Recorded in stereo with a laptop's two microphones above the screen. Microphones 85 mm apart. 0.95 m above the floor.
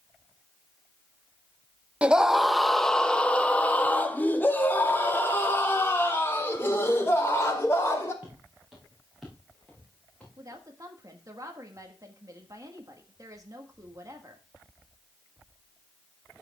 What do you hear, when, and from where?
2.0 s a scream: 15° right (ahead or behind), 0.9 m; by 8.1 s 35° left (ahead or behind), 4.5 m
8.2 s footsteps: 15° right (ahead or behind), 5 m; by 10.3 s 15° left (ahead or behind), 5 m
10.4 s a woman speaking: 45° right (ahead or behind), 1.4 m